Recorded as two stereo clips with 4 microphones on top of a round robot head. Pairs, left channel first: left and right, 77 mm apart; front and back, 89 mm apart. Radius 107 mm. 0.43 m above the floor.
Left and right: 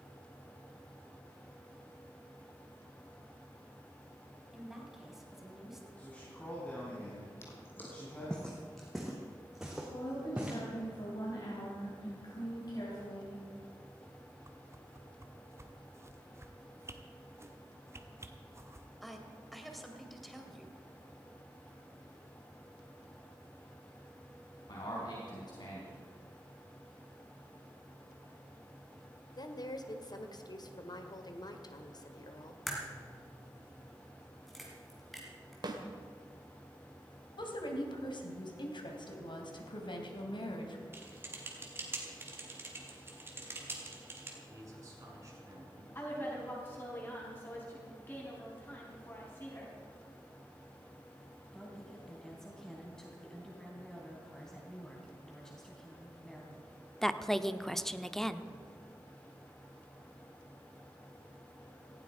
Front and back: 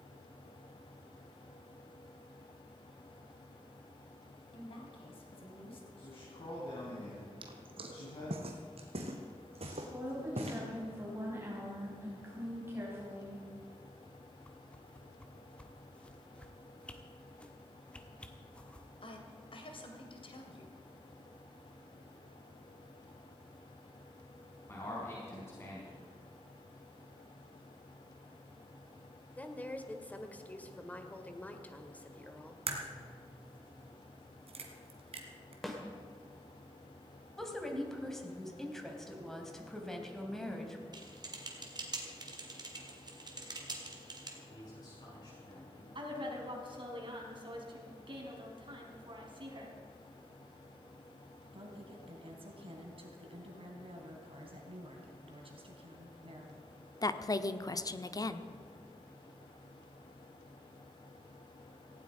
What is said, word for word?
In that case, it's a nuisance. So scroll down again. What she said? Boil the salmon for one hour and clean carefully. I I have something to tell you. My arm ached and expanded. Then there's been some excuse for my holding my tongue, said the Earl. Was there any person whose interest it was to prevent your marriage? I would rather walk slowly on so as to gain a little time before I see her. Bob Pickett and Ansel Cannon took the Underground Railroad cars at Newmarket, Dorchester County, Maryland. That plaguing question again.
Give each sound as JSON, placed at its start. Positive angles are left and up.
{"t": 4.5, "sound": "a woman speaking", "azimuth_deg": -5, "distance_m": 4.0}
{"t": 6.0, "sound": "a man speaking", "azimuth_deg": 20, "distance_m": 4.5}
{"t": 7.4, "sound": "footsteps", "azimuth_deg": 155, "distance_m": 1.4}
{"t": 9.9, "sound": "a woman speaking", "azimuth_deg": 120, "distance_m": 4.0}
{"t": 14.5, "sound": "a whoosh", "azimuth_deg": -70, "distance_m": 1.4}
{"t": 19.0, "sound": "a woman speaking", "azimuth_deg": 0, "distance_m": 2.5}
{"t": 24.7, "sound": "a man speaking", "azimuth_deg": 60, "distance_m": 4.0}
{"t": 29.4, "sound": "a woman speaking", "azimuth_deg": 75, "distance_m": 1.8}
{"t": 32.7, "sound": "a crack", "azimuth_deg": 180, "distance_m": 1.8}
{"t": 35.6, "sound": "a snare drum", "azimuth_deg": -85, "distance_m": 2.0}
{"t": 37.4, "sound": "a woman speaking", "azimuth_deg": 85, "distance_m": 3.0}
{"t": 40.9, "sound": "typing on a keyboard", "azimuth_deg": -150, "distance_m": 2.0}
{"t": 44.5, "sound": "a man speaking", "azimuth_deg": -45, "distance_m": 7.5}
{"t": 46.0, "sound": "a woman speaking", "azimuth_deg": 155, "distance_m": 4.0}
{"t": 51.5, "sound": "a woman speaking", "azimuth_deg": 175, "distance_m": 3.5}
{"t": 57.0, "sound": "a woman speaking", "azimuth_deg": 5, "distance_m": 1.0}